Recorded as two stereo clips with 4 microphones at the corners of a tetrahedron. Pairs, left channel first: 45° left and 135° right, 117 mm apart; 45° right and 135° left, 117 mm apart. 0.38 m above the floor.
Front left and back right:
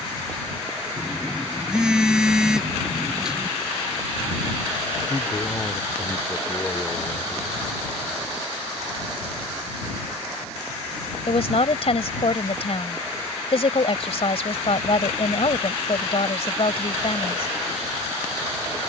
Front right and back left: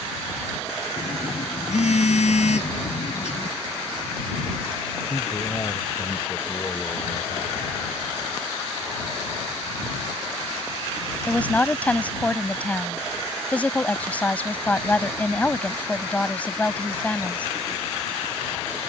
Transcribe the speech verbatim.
Tudo äärettömän tuolla. There was not a tennis court in the town. Physical exercise was thought rather inelegant for the daughters of wealthy families.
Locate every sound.
1.0 s a phone buzzing: 50° right
5.1 s a man speaking: 10° right
11.3 s a woman speaking: 30° left